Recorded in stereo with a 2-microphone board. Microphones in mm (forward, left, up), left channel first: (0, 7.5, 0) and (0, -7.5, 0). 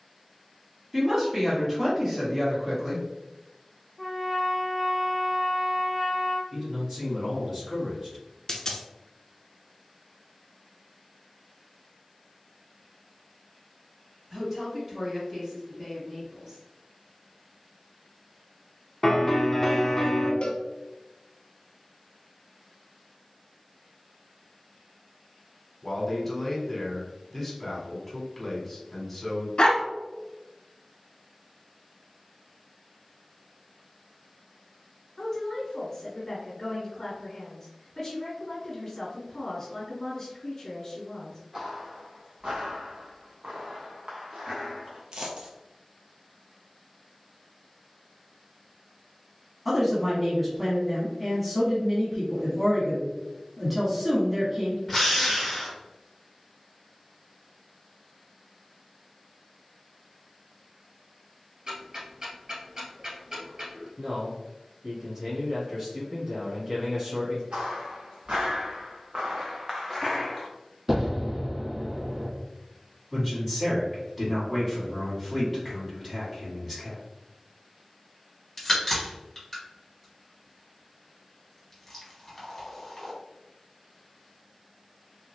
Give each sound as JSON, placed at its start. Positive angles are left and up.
{"t": 0.9, "sound": "a woman speaking", "side_deg": -20, "distance_m": 1.7}
{"t": 4.0, "sound": "a trumpet", "side_deg": -5, "distance_m": 0.6}
{"t": 6.5, "sound": "a man speaking", "side_deg": -30, "distance_m": 1.5}
{"t": 8.5, "sound": "a dropped coin", "side_deg": 25, "distance_m": 0.7}
{"t": 14.3, "sound": "a woman speaking", "side_deg": -25, "distance_m": 1.9}
{"t": 19.0, "sound": "a piano", "side_deg": 15, "distance_m": 0.7}
{"t": 20.4, "sound": "a cowbell", "side_deg": 85, "distance_m": 0.6}
{"t": 25.8, "sound": "a man speaking", "side_deg": 5, "distance_m": 1.1}
{"t": 29.6, "sound": "a dog barking", "side_deg": 55, "distance_m": 0.8}
{"t": 35.2, "sound": "a woman speaking", "side_deg": 20, "distance_m": 1.4}
{"t": 41.5, "sound": "footsteps", "side_deg": -35, "distance_m": 1.2}
{"t": 45.1, "sound": "a dropped coin", "side_deg": -50, "distance_m": 0.8}
{"t": 49.6, "sound": "a woman speaking", "side_deg": -10, "distance_m": 1.2}
{"t": 54.9, "sound": "a drill", "side_deg": -5, "distance_m": 1.8}
{"t": 61.7, "sound": "ticking", "side_deg": -50, "distance_m": 1.9}
{"t": 64.0, "sound": "a man speaking", "side_deg": -30, "distance_m": 1.2}
{"t": 67.5, "sound": "footsteps", "side_deg": -75, "distance_m": 1.9}
{"t": 70.9, "sound": "an explosion", "side_deg": -30, "distance_m": 1.3}
{"t": 73.1, "sound": "a man speaking", "side_deg": -20, "distance_m": 1.8}
{"t": 78.6, "sound": "a crack", "side_deg": 5, "distance_m": 1.3}